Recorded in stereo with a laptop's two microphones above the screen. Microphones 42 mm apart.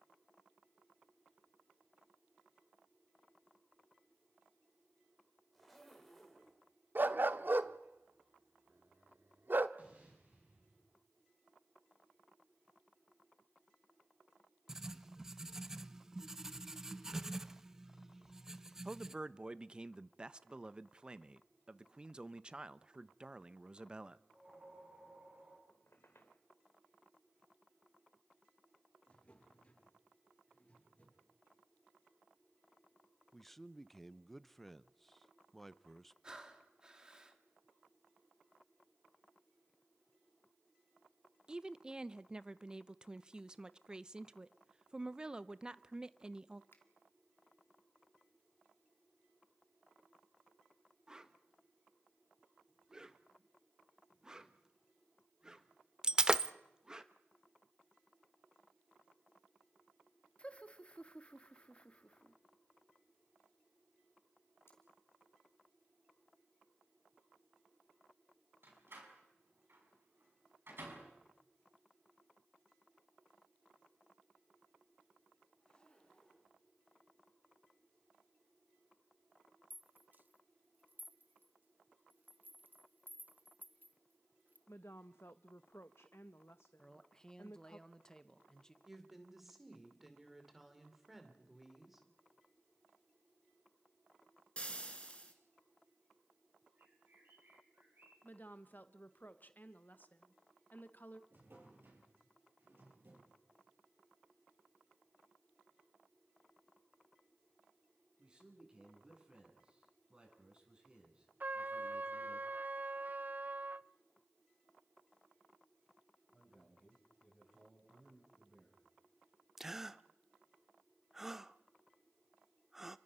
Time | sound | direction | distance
5.5 | a zipper | centre (ahead or behind) | 4 m
7.0 | a dog barking | 50° right (ahead or behind) | 0.8 m
9.8 | an explosion | 40° right (ahead or behind) | 7.5 m
14.7 | writing | 15° right (ahead or behind) | 0.6 m
18.9 | a man speaking | 20° right (ahead or behind) | 0.7 m
24.3 | a whoosh | 25° right (ahead or behind) | 6.5 m
25.7 | a squeak | 70° left (ahead or behind) | 2.5 m
29.1 | a drawer | 35° left (ahead or behind) | 8 m
33.3 | a man speaking | 5° left (ahead or behind) | 0.5 m
36.2 | breathing | 20° right (ahead or behind) | 1.4 m
41.5 | a woman speaking | 20° right (ahead or behind) | 0.5 m
46.7 | a finger snap | 65° left (ahead or behind) | 2 m
51.1 | a whoosh | 15° right (ahead or behind) | 1.1 m
56.0 | breaking glass | 20° right (ahead or behind) | 0.6 m
60.4 | laughter | 30° left (ahead or behind) | 1.7 m
64.7 | cutlery clinking | 70° left (ahead or behind) | 5 m
68.6 | a door slam | 60° right (ahead or behind) | 5.5 m
75.6 | a zipper | 20° left (ahead or behind) | 9 m
79.7 | a rattle | 45° right (ahead or behind) | 0.8 m
84.7 | a woman speaking | 75° left (ahead or behind) | 0.6 m
86.8 | a man speaking | 15° left (ahead or behind) | 0.9 m
88.8 | a woman speaking | 5° right (ahead or behind) | 2.5 m
94.6 | frying | 30° left (ahead or behind) | 2.0 m
96.8 | a bird | 55° right (ahead or behind) | 8 m
98.2 | a woman speaking | 45° left (ahead or behind) | 1.0 m
101.3 | a drawer | 60° right (ahead or behind) | 9.5 m
108.2 | a man speaking | 20° right (ahead or behind) | 9 m
111.4 | a trumpet | 45° right (ahead or behind) | 0.5 m
116.3 | a man speaking | 5° right (ahead or behind) | 7.5 m
119.6 | a gasp | 5° right (ahead or behind) | 0.7 m